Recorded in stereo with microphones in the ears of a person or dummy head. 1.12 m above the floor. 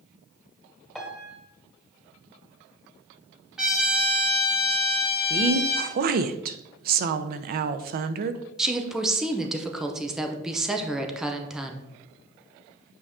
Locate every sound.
0.9 s a piano: centre (ahead or behind), 1.3 m
3.6 s a trumpet: 5° right (ahead or behind), 1.9 m
5.3 s a woman speaking: 50° right (ahead or behind), 0.6 m
8.6 s a woman speaking: 5° right (ahead or behind), 0.8 m